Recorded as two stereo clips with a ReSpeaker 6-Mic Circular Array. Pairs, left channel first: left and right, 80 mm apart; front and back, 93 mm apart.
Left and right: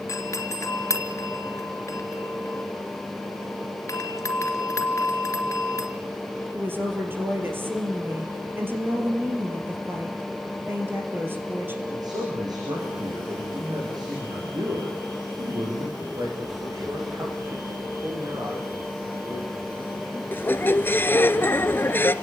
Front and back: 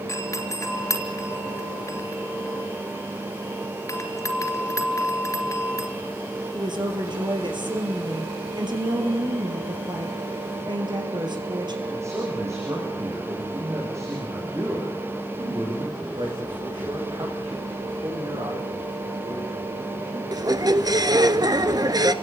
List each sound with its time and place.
0.1 s a doorbell: 45° left, 3 m
6.5 s a woman speaking: 150° right, 3 m
11.9 s a man speaking: 125° right, 7 m
16.2 s a man speaking: 145° right, 9 m
20.3 s a squeak: 145° left, 0.9 m